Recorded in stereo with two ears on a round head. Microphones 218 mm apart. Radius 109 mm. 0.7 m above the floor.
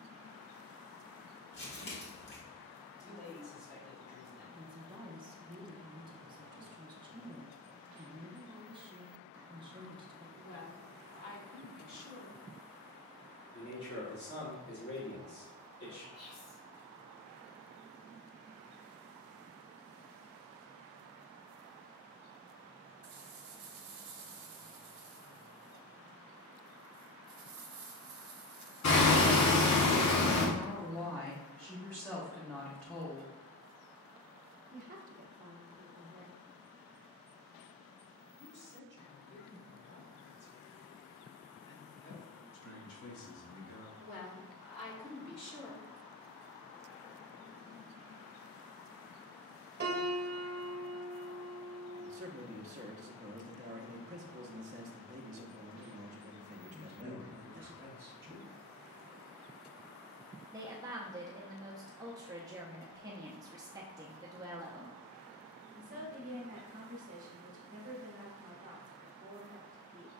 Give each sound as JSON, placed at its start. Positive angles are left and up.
{"t": 1.5, "sound": "crumpling", "side_deg": 45, "distance_m": 1.9}
{"t": 2.9, "sound": "a man speaking", "side_deg": 15, "distance_m": 2.0}
{"t": 4.5, "sound": "a woman speaking", "side_deg": -20, "distance_m": 0.8}
{"t": 10.3, "sound": "a woman speaking", "side_deg": 60, "distance_m": 2.0}
{"t": 13.5, "sound": "a man speaking", "side_deg": 35, "distance_m": 1.6}
{"t": 16.1, "sound": "whispering", "side_deg": 60, "distance_m": 2.0}
{"t": 23.0, "sound": "a rattle", "side_deg": -80, "distance_m": 0.8}
{"t": 28.8, "sound": "hammering", "side_deg": 70, "distance_m": 1.6}
{"t": 30.6, "sound": "a woman speaking", "side_deg": 5, "distance_m": 0.9}
{"t": 34.7, "sound": "a woman speaking", "side_deg": -35, "distance_m": 0.7}
{"t": 38.4, "sound": "a woman speaking", "side_deg": 45, "distance_m": 1.5}
{"t": 42.5, "sound": "a man speaking", "side_deg": 65, "distance_m": 2.0}
{"t": 44.0, "sound": "a woman speaking", "side_deg": 25, "distance_m": 1.5}
{"t": 49.8, "sound": "a piano", "side_deg": -40, "distance_m": 0.9}
{"t": 51.9, "sound": "a man speaking", "side_deg": -30, "distance_m": 0.6}
{"t": 56.7, "sound": "a man speaking", "side_deg": -10, "distance_m": 1.7}
{"t": 60.5, "sound": "a woman speaking", "side_deg": -15, "distance_m": 0.5}
{"t": 65.7, "sound": "a woman speaking", "side_deg": -35, "distance_m": 1.1}